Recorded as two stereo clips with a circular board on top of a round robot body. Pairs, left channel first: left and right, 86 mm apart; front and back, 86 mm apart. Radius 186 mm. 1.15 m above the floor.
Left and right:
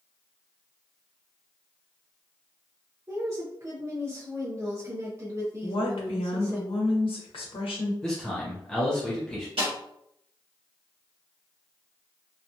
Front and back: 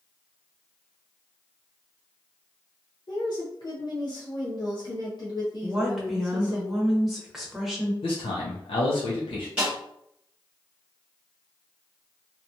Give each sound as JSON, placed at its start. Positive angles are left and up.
{"t": 3.1, "sound": "a woman speaking", "azimuth_deg": -35, "distance_m": 0.7}
{"t": 5.6, "sound": "a woman speaking", "azimuth_deg": 90, "distance_m": 0.9}
{"t": 8.0, "sound": "a man speaking", "azimuth_deg": 5, "distance_m": 0.5}
{"t": 9.6, "sound": "a snare drum", "azimuth_deg": -100, "distance_m": 1.5}